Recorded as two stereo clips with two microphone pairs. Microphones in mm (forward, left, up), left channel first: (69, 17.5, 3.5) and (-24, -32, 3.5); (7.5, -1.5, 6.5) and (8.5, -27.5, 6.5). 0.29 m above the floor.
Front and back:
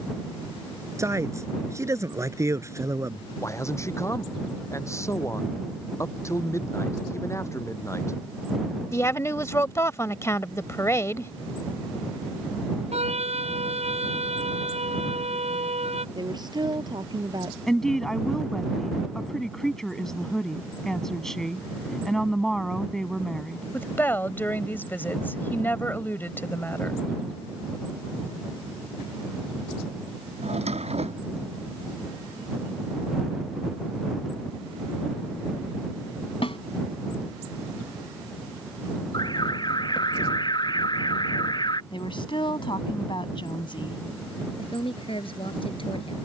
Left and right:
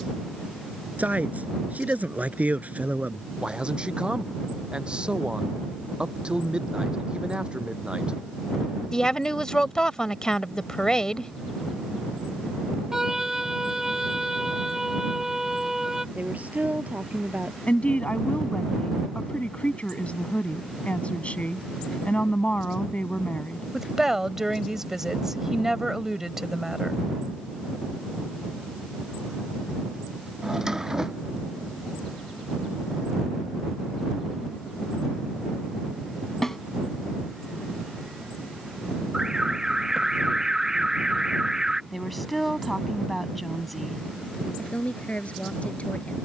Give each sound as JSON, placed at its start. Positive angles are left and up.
{"t": 1.0, "sound": "a man speaking", "azimuth_deg": -90}
{"t": 3.4, "sound": "a man speaking", "azimuth_deg": -35}
{"t": 8.9, "sound": "a woman speaking", "azimuth_deg": 55}
{"t": 12.9, "sound": "a trumpet", "azimuth_deg": -160}
{"t": 16.1, "sound": "a woman speaking", "azimuth_deg": -105}
{"t": 17.7, "sound": "a woman speaking", "azimuth_deg": 110}
{"t": 23.7, "sound": "a woman speaking", "azimuth_deg": -25}
{"t": 30.4, "sound": "a drawer", "azimuth_deg": -155}
{"t": 36.4, "sound": "a snare drum", "azimuth_deg": 15}
{"t": 39.1, "sound": "an alarm", "azimuth_deg": -20}
{"t": 41.9, "sound": "a woman speaking", "azimuth_deg": 5}
{"t": 44.6, "sound": "a woman speaking", "azimuth_deg": 55}